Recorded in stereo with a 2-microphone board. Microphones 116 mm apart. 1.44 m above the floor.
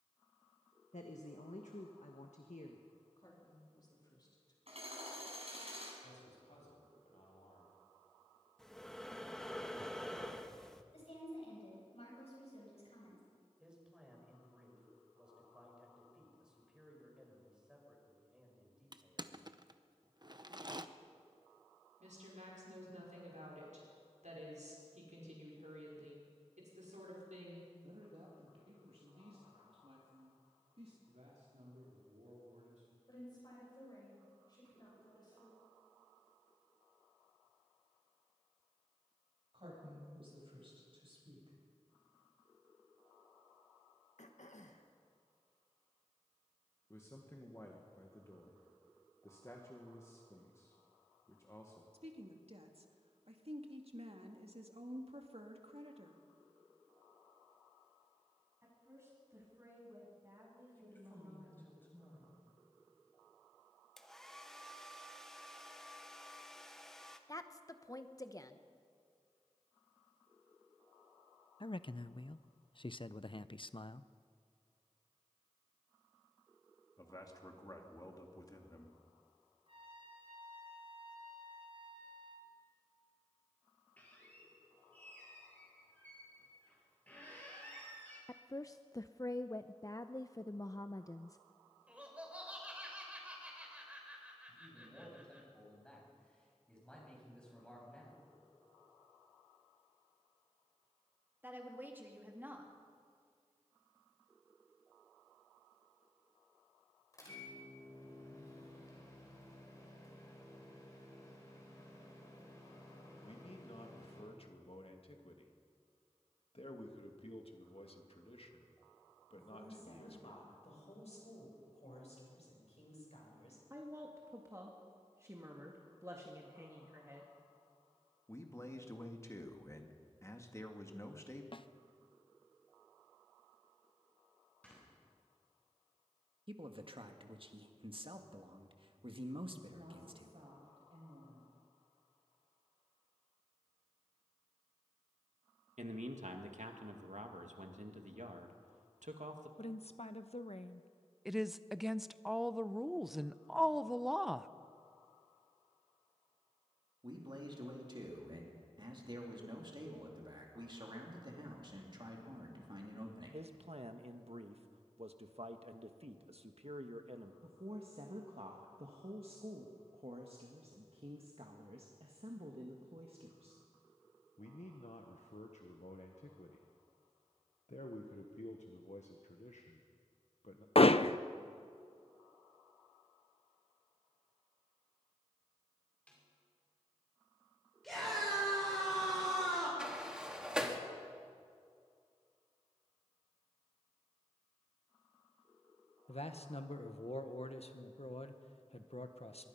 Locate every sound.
0.9 s a woman speaking: 85° left, 1.4 m
3.2 s a woman speaking: 35° left (ahead or behind), 3.5 m
4.7 s hammering: 60° right (ahead or behind), 5 m
6.0 s a man speaking: 75° left (ahead or behind), 8 m
8.6 s breathing: 5° left (ahead or behind), 1.2 m
10.9 s a woman speaking: 60° left (ahead or behind), 9.5 m
13.6 s a man speaking: 10° right (ahead or behind), 5.5 m
18.9 s crushing: 40° right (ahead or behind), 0.8 m
22.0 s a woman speaking: 85° right, 5.5 m
27.8 s a woman speaking: 55° right (ahead or behind), 2.5 m
31.1 s a man speaking: 75° right (ahead or behind), 3.5 m
33.1 s a woman speaking: 35° left (ahead or behind), 8.5 m
39.5 s a woman speaking: 50° right (ahead or behind), 9 m
44.2 s throat clearing: 85° left, 1.6 m
46.9 s a man speaking: 25° left (ahead or behind), 1.8 m
51.9 s a woman speaking: 60° right (ahead or behind), 2 m
58.6 s a woman speaking: 25° right (ahead or behind), 9.5 m
60.8 s a woman speaking: 15° left (ahead or behind), 7.5 m
64.0 s a hair dryer: 5° left (ahead or behind), 1.4 m
67.3 s a woman speaking: 30° left (ahead or behind), 1.2 m
71.6 s a man speaking: 45° left (ahead or behind), 0.6 m
77.0 s a man speaking: 30° left (ahead or behind), 2.5 m
79.7 s a trumpet: 50° right (ahead or behind), 4 m
84.0 s a squeak: 10° left (ahead or behind), 8 m
88.3 s a woman speaking: 30° left (ahead or behind), 0.5 m
91.9 s laughter: 10° right (ahead or behind), 5.5 m
94.5 s a man speaking: 10° left (ahead or behind), 7.5 m
101.4 s a woman speaking: 15° right (ahead or behind), 2.5 m
107.1 s a microwave: 30° left (ahead or behind), 5 m
113.2 s a man speaking: 55° left (ahead or behind), 2 m
119.3 s a woman speaking: 65° left (ahead or behind), 8 m
123.7 s a woman speaking: 25° right (ahead or behind), 1.9 m
128.3 s a man speaking: 25° left (ahead or behind), 2 m
131.5 s a snare drum: 45° left (ahead or behind), 0.6 m
134.6 s snoring: 10° left (ahead or behind), 9 m
136.5 s a man speaking: 50° right (ahead or behind), 1.7 m
139.7 s a woman speaking: 60° right (ahead or behind), 7 m
145.8 s a man speaking: 85° right, 1.9 m
149.6 s a woman speaking: 60° left (ahead or behind), 1.0 m
151.2 s a woman speaking: 5° right (ahead or behind), 0.6 m
157.0 s a man speaking: 40° right (ahead or behind), 3 m
163.3 s a man speaking: 60° right (ahead or behind), 1.3 m
167.4 s a woman speaking: 55° right (ahead or behind), 1.8 m
174.4 s a man speaking: 75° left (ahead or behind), 1.3 m
180.8 s hammering: 55° left (ahead or behind), 0.6 m
186.1 s a snare drum: 10° left (ahead or behind), 5 m
187.8 s a scream: centre (ahead or behind), 5 m
189.8 s a sliding door: 5° right (ahead or behind), 2 m
196.1 s a man speaking: 60° left (ahead or behind), 1.5 m